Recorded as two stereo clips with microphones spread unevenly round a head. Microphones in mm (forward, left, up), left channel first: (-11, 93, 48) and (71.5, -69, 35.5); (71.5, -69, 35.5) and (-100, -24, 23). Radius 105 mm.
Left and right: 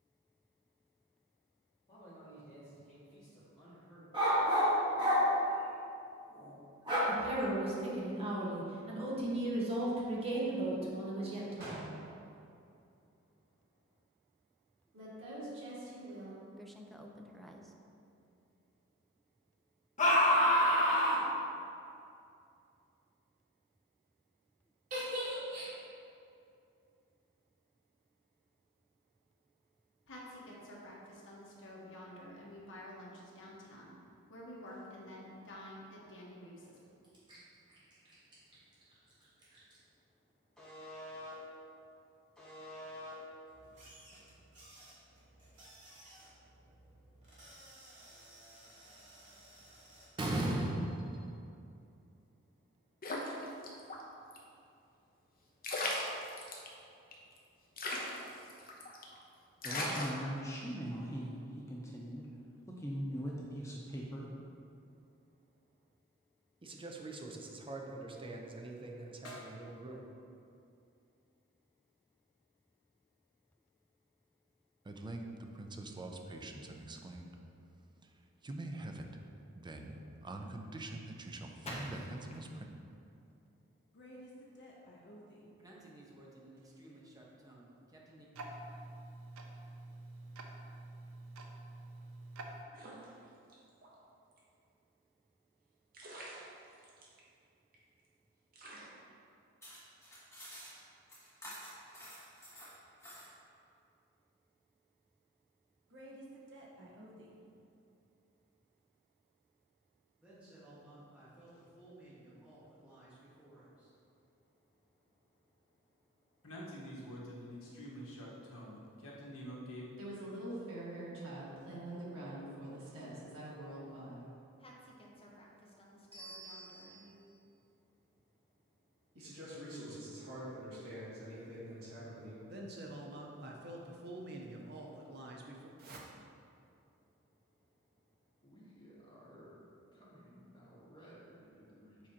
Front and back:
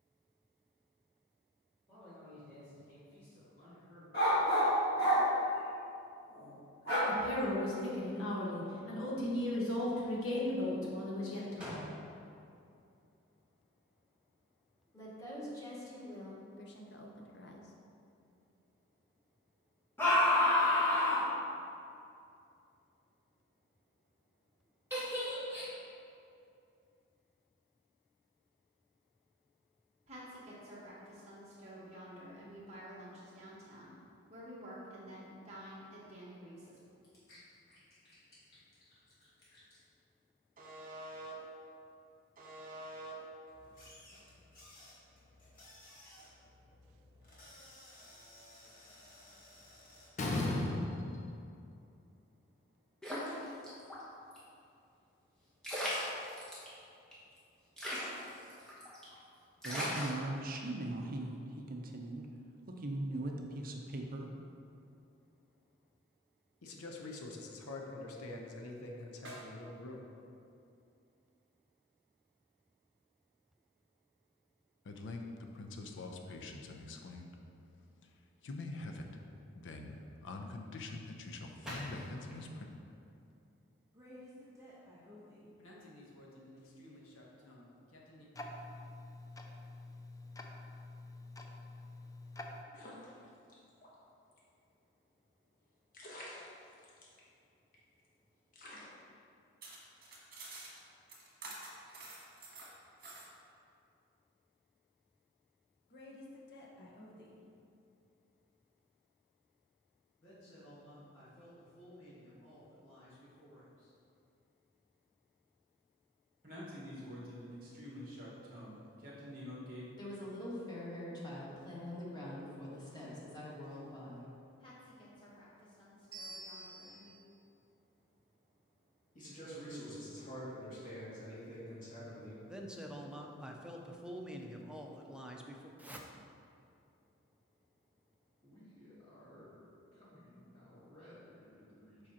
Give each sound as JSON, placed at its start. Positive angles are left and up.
{"t": 1.9, "sound": "a man speaking", "azimuth_deg": 50, "distance_m": 2.0}
{"t": 4.1, "sound": "a dog barking", "azimuth_deg": 0, "distance_m": 1.6}
{"t": 7.1, "sound": "a woman speaking", "azimuth_deg": 0, "distance_m": 1.3}
{"t": 11.6, "sound": "a gunshot", "azimuth_deg": -110, "distance_m": 1.6}
{"t": 14.9, "sound": "a woman speaking", "azimuth_deg": -85, "distance_m": 2.0}
{"t": 16.6, "sound": "a woman speaking", "azimuth_deg": 30, "distance_m": 0.6}
{"t": 20.0, "sound": "a scream", "azimuth_deg": 65, "distance_m": 1.4}
{"t": 24.9, "sound": "a giggle", "azimuth_deg": -115, "distance_m": 2.0}
{"t": 30.1, "sound": "a woman speaking", "azimuth_deg": 100, "distance_m": 1.2}
{"t": 37.0, "sound": "chewing", "azimuth_deg": 0, "distance_m": 1.6}
{"t": 40.6, "sound": "a buzzer", "azimuth_deg": -160, "distance_m": 1.1}
{"t": 43.5, "sound": "a squeak", "azimuth_deg": -20, "distance_m": 1.5}
{"t": 50.2, "sound": "a door slam", "azimuth_deg": -5, "distance_m": 0.5}
{"t": 53.0, "sound": "a splash", "azimuth_deg": 75, "distance_m": 0.8}
{"t": 59.6, "sound": "a woman speaking", "azimuth_deg": -175, "distance_m": 0.5}
{"t": 66.6, "sound": "a man speaking", "azimuth_deg": 0, "distance_m": 0.7}
{"t": 69.2, "sound": "a snare drum", "azimuth_deg": 125, "distance_m": 1.0}
{"t": 74.8, "sound": "a man speaking", "azimuth_deg": 0, "distance_m": 0.6}
{"t": 81.7, "sound": "a splash", "azimuth_deg": 75, "distance_m": 0.7}
{"t": 83.9, "sound": "a woman speaking", "azimuth_deg": 90, "distance_m": 0.9}
{"t": 85.6, "sound": "a man speaking", "azimuth_deg": 10, "distance_m": 1.1}
{"t": 88.3, "sound": "ticking", "azimuth_deg": -85, "distance_m": 0.6}
{"t": 92.7, "sound": "a splash", "azimuth_deg": -30, "distance_m": 1.0}
{"t": 99.6, "sound": "cutlery clinking", "azimuth_deg": -170, "distance_m": 1.1}
{"t": 105.9, "sound": "a woman speaking", "azimuth_deg": -40, "distance_m": 1.3}
{"t": 110.2, "sound": "a man speaking", "azimuth_deg": 20, "distance_m": 1.7}
{"t": 116.4, "sound": "a man speaking", "azimuth_deg": 110, "distance_m": 1.3}
{"t": 120.0, "sound": "a woman speaking", "azimuth_deg": -85, "distance_m": 1.8}
{"t": 124.6, "sound": "a woman speaking", "azimuth_deg": 55, "distance_m": 1.0}
{"t": 126.1, "sound": "a bell", "azimuth_deg": -165, "distance_m": 0.8}
{"t": 129.2, "sound": "a man speaking", "azimuth_deg": -60, "distance_m": 2.0}
{"t": 132.5, "sound": "a man speaking", "azimuth_deg": -110, "distance_m": 0.7}
{"t": 135.8, "sound": "a whoosh", "azimuth_deg": -110, "distance_m": 0.5}
{"t": 138.4, "sound": "a man speaking", "azimuth_deg": 50, "distance_m": 1.9}